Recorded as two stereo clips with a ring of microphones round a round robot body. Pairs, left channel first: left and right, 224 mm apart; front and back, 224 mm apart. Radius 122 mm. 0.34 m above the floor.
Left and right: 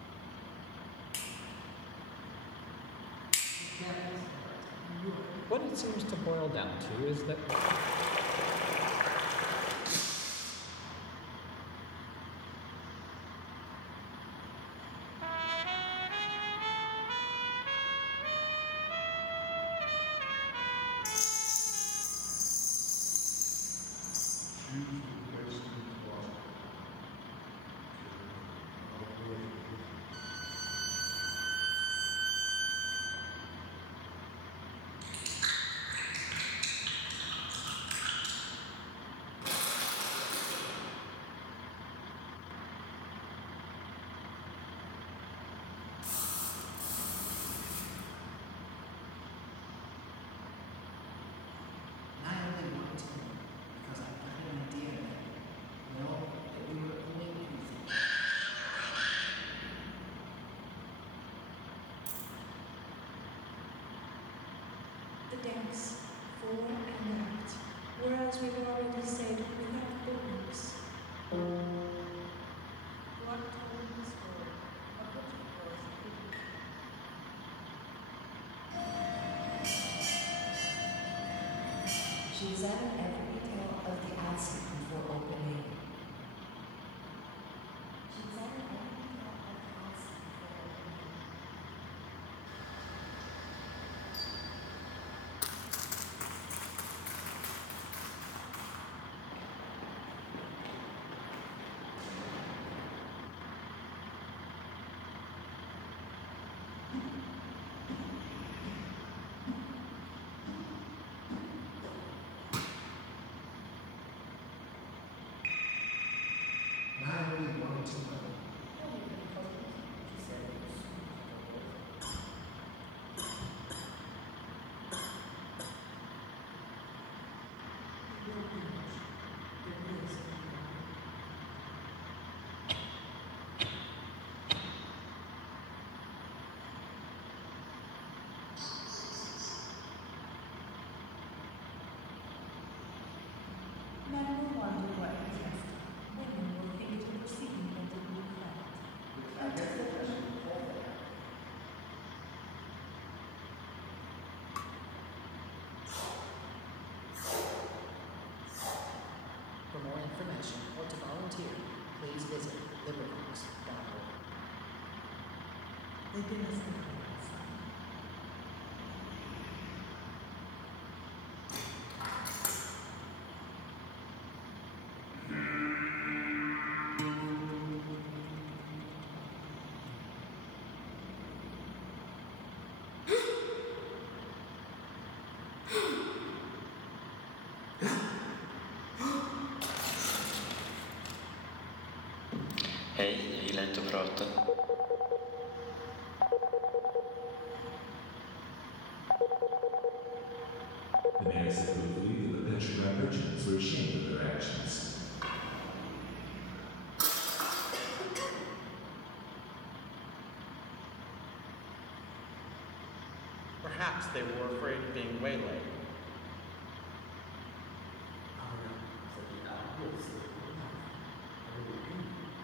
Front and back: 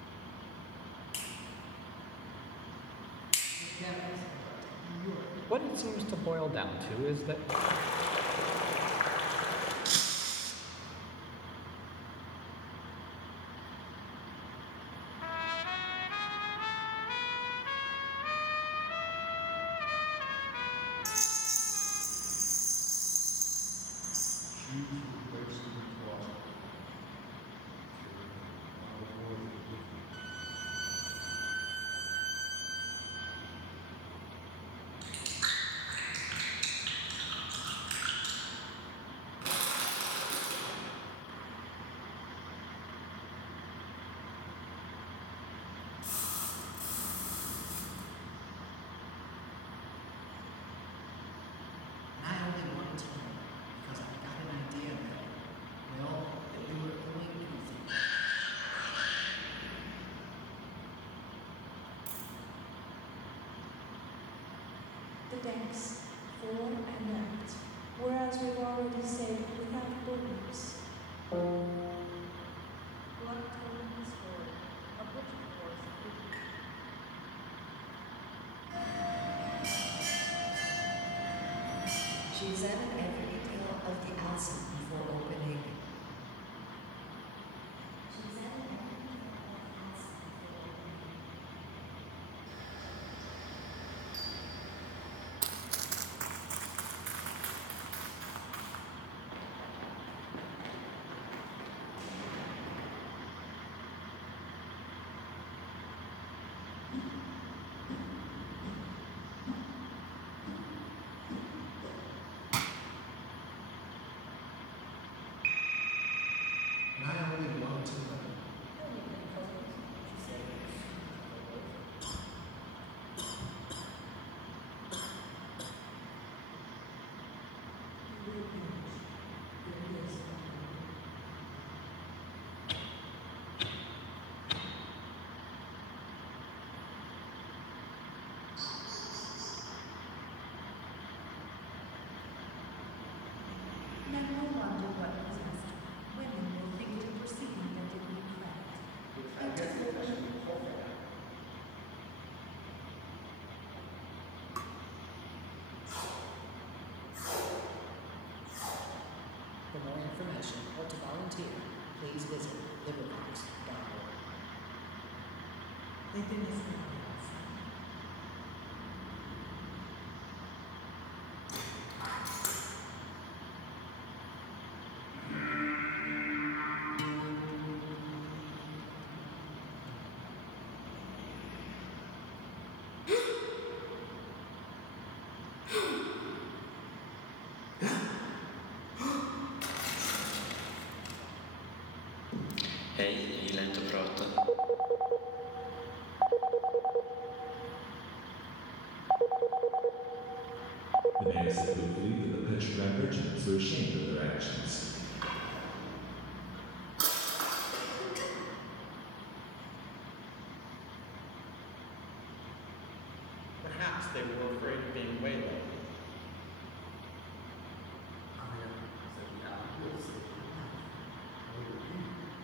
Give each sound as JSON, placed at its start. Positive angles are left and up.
{"t": 1.1, "sound": "a clap", "azimuth_deg": 60, "distance_m": 2.5}
{"t": 3.6, "sound": "a woman speaking", "azimuth_deg": -175, "distance_m": 2.5}
{"t": 5.5, "sound": "a man speaking", "azimuth_deg": 105, "distance_m": 0.9}
{"t": 7.5, "sound": "boiling", "azimuth_deg": 50, "distance_m": 1.5}
{"t": 9.8, "sound": "breaking glass", "azimuth_deg": -175, "distance_m": 0.9}
{"t": 15.2, "sound": "a trumpet", "azimuth_deg": -25, "distance_m": 0.5}
{"t": 21.1, "sound": "a rattle", "azimuth_deg": 100, "distance_m": 3.0}
{"t": 24.5, "sound": "a man speaking", "azimuth_deg": 130, "distance_m": 2.5}
{"t": 30.1, "sound": "a violin", "azimuth_deg": -90, "distance_m": 0.9}
{"t": 35.0, "sound": "chewing", "azimuth_deg": -145, "distance_m": 3.5}
{"t": 39.4, "sound": "crushing", "azimuth_deg": 170, "distance_m": 4.5}
{"t": 46.0, "sound": "a splash", "azimuth_deg": 50, "distance_m": 2.5}
{"t": 52.2, "sound": "a man speaking", "azimuth_deg": -155, "distance_m": 2.5}
{"t": 57.9, "sound": "a shout", "azimuth_deg": 5, "distance_m": 2.5}
{"t": 62.1, "sound": "a dropped coin", "azimuth_deg": -125, "distance_m": 1.9}
{"t": 65.3, "sound": "a woman speaking", "azimuth_deg": -110, "distance_m": 1.7}
{"t": 71.3, "sound": "a piano", "azimuth_deg": 70, "distance_m": 2.0}
{"t": 73.2, "sound": "a woman speaking", "azimuth_deg": -120, "distance_m": 1.5}
{"t": 76.3, "sound": "tapping", "azimuth_deg": 100, "distance_m": 4.0}
{"t": 78.7, "sound": "a bell", "azimuth_deg": -135, "distance_m": 5.5}
{"t": 82.3, "sound": "a woman speaking", "azimuth_deg": 150, "distance_m": 2.0}
{"t": 88.1, "sound": "a woman speaking", "azimuth_deg": -165, "distance_m": 1.9}
{"t": 92.5, "sound": "a camera shutter", "azimuth_deg": 125, "distance_m": 4.0}
{"t": 95.4, "sound": "running footsteps", "azimuth_deg": 130, "distance_m": 0.6}
{"t": 102.0, "sound": "an explosion", "azimuth_deg": -150, "distance_m": 1.7}
{"t": 106.9, "sound": "a whoosh", "azimuth_deg": 55, "distance_m": 3.5}
{"t": 112.5, "sound": "a gunshot", "azimuth_deg": -160, "distance_m": 0.5}
{"t": 115.4, "sound": "a phone ringing", "azimuth_deg": -135, "distance_m": 3.5}
{"t": 117.0, "sound": "a man speaking", "azimuth_deg": 160, "distance_m": 3.5}
{"t": 118.8, "sound": "a man speaking", "azimuth_deg": -135, "distance_m": 2.0}
{"t": 122.0, "sound": "a cough", "azimuth_deg": 30, "distance_m": 1.2}
{"t": 128.1, "sound": "a woman speaking", "azimuth_deg": 45, "distance_m": 5.5}
{"t": 132.7, "sound": "a whoosh", "azimuth_deg": -40, "distance_m": 1.1}
{"t": 138.6, "sound": "laughter", "azimuth_deg": -130, "distance_m": 4.5}
{"t": 144.1, "sound": "a woman speaking", "azimuth_deg": 150, "distance_m": 2.5}
{"t": 149.1, "sound": "a man speaking", "azimuth_deg": -170, "distance_m": 4.5}
{"t": 154.6, "sound": "tapping", "azimuth_deg": 105, "distance_m": 0.8}
{"t": 155.9, "sound": "tape being pulled", "azimuth_deg": 30, "distance_m": 5.0}
{"t": 159.7, "sound": "a man speaking", "azimuth_deg": -145, "distance_m": 1.4}
{"t": 166.1, "sound": "a woman speaking", "azimuth_deg": 55, "distance_m": 4.0}
{"t": 171.5, "sound": "a dropped coin", "azimuth_deg": 40, "distance_m": 4.0}
{"t": 175.1, "sound": "singing", "azimuth_deg": 50, "distance_m": 5.0}
{"t": 177.0, "sound": "a guitar", "azimuth_deg": -10, "distance_m": 1.1}
{"t": 183.1, "sound": "a gasp", "azimuth_deg": 50, "distance_m": 3.0}
{"t": 189.6, "sound": "tearing paper", "azimuth_deg": 30, "distance_m": 1.7}
{"t": 192.3, "sound": "singing", "azimuth_deg": 5, "distance_m": 1.4}
{"t": 194.4, "sound": "a phone ringing", "azimuth_deg": 110, "distance_m": 0.5}
{"t": 201.2, "sound": "a man speaking", "azimuth_deg": 110, "distance_m": 3.5}
{"t": 205.2, "sound": "a drawer", "azimuth_deg": -135, "distance_m": 5.0}
{"t": 207.7, "sound": "a cough", "azimuth_deg": 0, "distance_m": 1.6}
{"t": 213.6, "sound": "a woman speaking", "azimuth_deg": -5, "distance_m": 1.5}
{"t": 218.4, "sound": "a man speaking", "azimuth_deg": 30, "distance_m": 5.0}